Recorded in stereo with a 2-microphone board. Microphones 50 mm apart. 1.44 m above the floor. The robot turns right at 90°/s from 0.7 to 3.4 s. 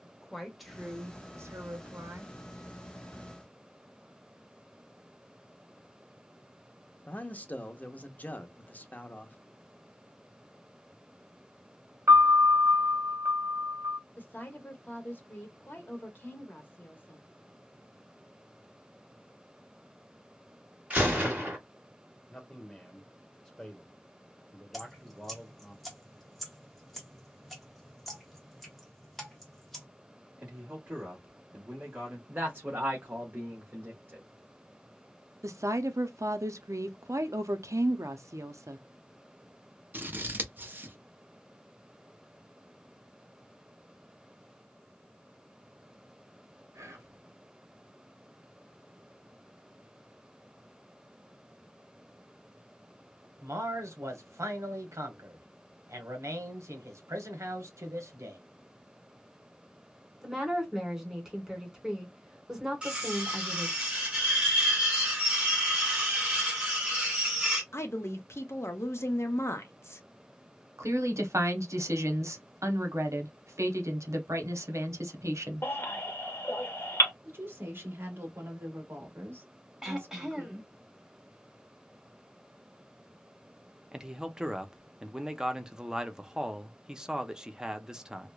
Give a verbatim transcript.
Quite true, was her reply. Behind the stove there was a jug with the spout off. The sight of her father's grief quite overcame Graciosa. Nothing, ma'am. It's fatal. And the doctor waddled off. And he helped her up, and when they got him... That's what I call being vindictive. The sight of her father's grief quite overcame Graciosa. Mars was finally conquered, and remains in his prison house to this day. The manner of marriage in eighteen thirty-three was not the same as it is. I believe people are losing their minds. Clearly defined decisions, unregretted, faded into the brightness of anticipation. Did you say she handled one of the revolvers? Him. And he helped her up, and when they got into the light of the hall, he saw that she had, this time,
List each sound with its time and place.
0.2 s a woman speaking: straight behind, 0.9 m; by 2.3 s 35° right, 0.9 m
7.1 s a man speaking: 30° left (ahead or behind), 0.6 m
12.1 s a piano: 55° right (ahead or behind), 0.7 m
14.2 s a woman speaking: 35° left (ahead or behind), 0.9 m
20.9 s a gunshot: 30° right (ahead or behind), 1.5 m
22.3 s a man speaking: 10° left (ahead or behind), 0.9 m
24.7 s dripping: centre (ahead or behind), 1.1 m
30.4 s a man speaking: 35° right (ahead or behind), 1.2 m
32.3 s a man speaking: 35° right (ahead or behind), 0.8 m
35.4 s a woman speaking: 85° right, 0.5 m
39.9 s scissors: 40° right (ahead or behind), 0.7 m
46.7 s whispering: 80° right, 0.8 m
53.4 s a man speaking: 75° right (ahead or behind), 1.0 m
60.2 s a woman speaking: 10° right (ahead or behind), 1.6 m
62.8 s cutlery clinking: 20° right (ahead or behind), 1.4 m
67.7 s a woman speaking: 60° left (ahead or behind), 0.7 m
70.8 s a woman speaking: 75° right (ahead or behind), 0.8 m
75.6 s a baby crying: 50° left (ahead or behind), 0.8 m
77.2 s a woman speaking: 45° right (ahead or behind), 1.4 m
79.8 s throat clearing: 10° right (ahead or behind), 0.9 m
83.9 s a man speaking: 15° right (ahead or behind), 0.5 m